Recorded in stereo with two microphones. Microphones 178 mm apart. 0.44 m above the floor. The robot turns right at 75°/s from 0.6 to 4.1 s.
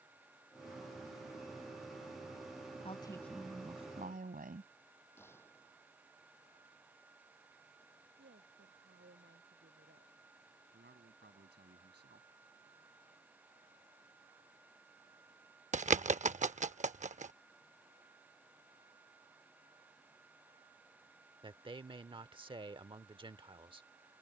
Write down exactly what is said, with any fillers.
I'll take you and we'll fly away. Yes, but how am I to give it up? Whoever will probably tell you himself. That they may not say among the Gentiles,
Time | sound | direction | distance
2.9 | a woman speaking | 140° left | ?
5.2 | a gunshot | 15° left (ahead or behind) | ?
8.2 | a woman speaking | 85° right | ?
10.7 | a man speaking | 70° right (ahead or behind) | ?
15.7 | a bird | 40° right (ahead or behind) | ?
21.4 | a man speaking | 25° right (ahead or behind) | ?